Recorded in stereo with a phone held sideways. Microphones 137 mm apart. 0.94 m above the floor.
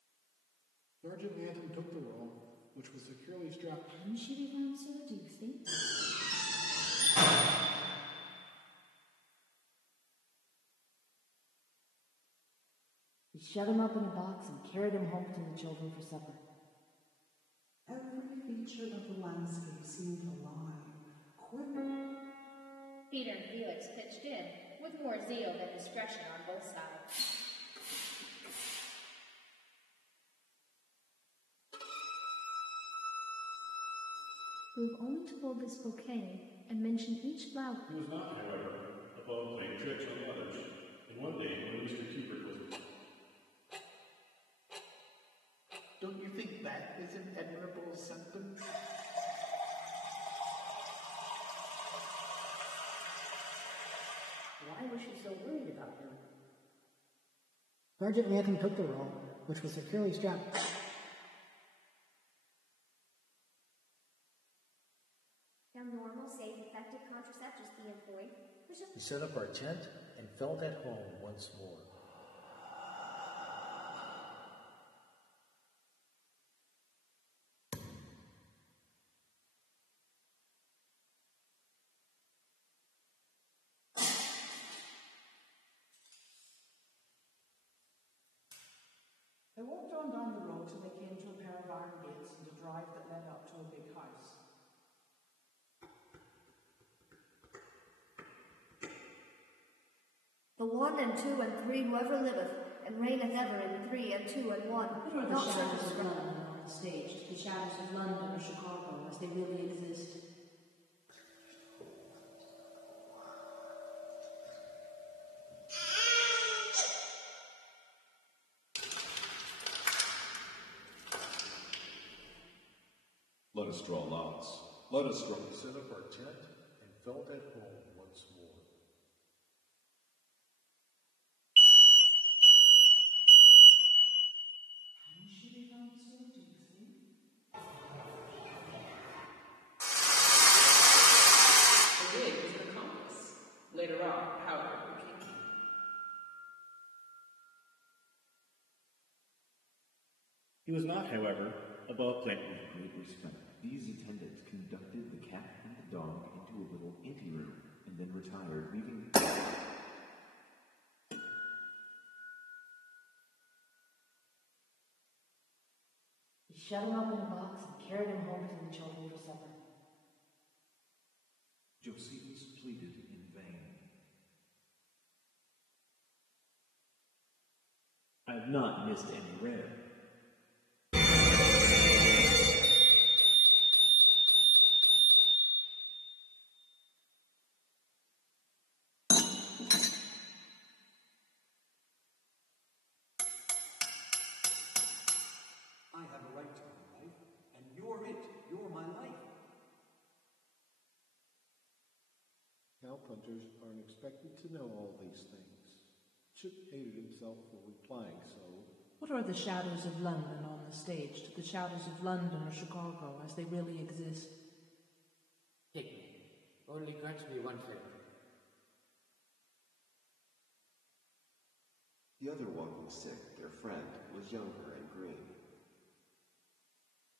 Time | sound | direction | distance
1.0 | a man speaking | 70° right (ahead or behind) | 1.3 m
3.9 | a woman speaking | 50° right (ahead or behind) | 0.8 m
5.7 | a door slam | 85° right | 3.5 m
7.0 | a bell | 70° right (ahead or behind) | 1.3 m
13.3 | a woman speaking | 30° left (ahead or behind) | 0.6 m
17.9 | a woman speaking | 25° right (ahead or behind) | 2.5 m
21.8 | a piano | 75° right (ahead or behind) | 1.8 m
23.1 | a woman speaking | 60° right (ahead or behind) | 1.3 m
27.1 | a splash | 80° right | 4 m
31.7 | a violin | 30° left (ahead or behind) | 0.8 m
34.8 | a woman speaking | 5° left (ahead or behind) | 0.7 m
37.9 | a man speaking | 50° right (ahead or behind) | 5 m
42.7 | ticking | 5° right (ahead or behind) | 0.9 m
46.0 | a man speaking | 40° right (ahead or behind) | 1.5 m
48.6 | a running tap | 55° left (ahead or behind) | 1.1 m
54.6 | a woman speaking | 15° right (ahead or behind) | 1.7 m
58.0 | a man speaking | 25° right (ahead or behind) | 0.5 m
60.5 | tearing paper | 30° right (ahead or behind) | 0.9 m
65.7 | a woman speaking | 75° right (ahead or behind) | 1.5 m
69.0 | a man speaking | 25° left (ahead or behind) | 0.7 m
71.9 | breathing | 40° right (ahead or behind) | 4.5 m
77.7 | a thud | 50° left (ahead or behind) | 0.8 m
84.0 | breaking glass | 30° right (ahead or behind) | 3 m
85.9 | tape being pulled | 30° right (ahead or behind) | 4 m
89.6 | a woman speaking | 85° right | 4 m
95.8 | dishes clattering | 25° right (ahead or behind) | 2 m
100.6 | a woman speaking | 60° right (ahead or behind) | 1.1 m
105.0 | a woman speaking | 70° right (ahead or behind) | 4.5 m
111.1 | chewing | 60° right (ahead or behind) | 1.5 m
115.7 | a baby crying | 85° right | 1.9 m
118.8 | crumpling | 55° left (ahead or behind) | 1.4 m
123.5 | a man speaking | 40° left (ahead or behind) | 1.1 m
125.5 | a man speaking | 25° right (ahead or behind) | 1.2 m
131.6 | an alarm | 10° right (ahead or behind) | 1.3 m
134.9 | a woman speaking | 5° right (ahead or behind) | 5 m
137.5 | a bell | 65° right (ahead or behind) | 1.4 m
139.8 | a drill | 15° left (ahead or behind) | 1.0 m
142.0 | a woman speaking | 60° right (ahead or behind) | 2.0 m
145.2 | a guitar | 50° left (ahead or behind) | 5 m
150.7 | a man speaking | 75° right (ahead or behind) | 0.7 m
152.4 | a man speaking | 45° left (ahead or behind) | 0.8 m
159.1 | breaking glass | 35° left (ahead or behind) | 1.4 m
161.1 | a guitar | 70° left (ahead or behind) | 0.6 m
166.5 | a woman speaking | 10° left (ahead or behind) | 3.5 m
171.8 | a man speaking | 85° right | 3.5 m
178.3 | a man speaking | 60° left (ahead or behind) | 0.6 m
180.9 | a fire alarm | 40° right (ahead or behind) | 2.5 m
182.6 | an alarm | 25° right (ahead or behind) | 3 m
189.1 | a rattle | 20° left (ahead or behind) | 0.6 m
193.2 | hammering | 5° right (ahead or behind) | 1.3 m
195.9 | a man speaking | 60° right (ahead or behind) | 2 m
202.8 | a man speaking | 15° left (ahead or behind) | 0.8 m
209.0 | a woman speaking | 10° left (ahead or behind) | 0.6 m
215.7 | a man speaking | 35° right (ahead or behind) | 1.0 m
222.2 | a man speaking | 50° right (ahead or behind) | 1.2 m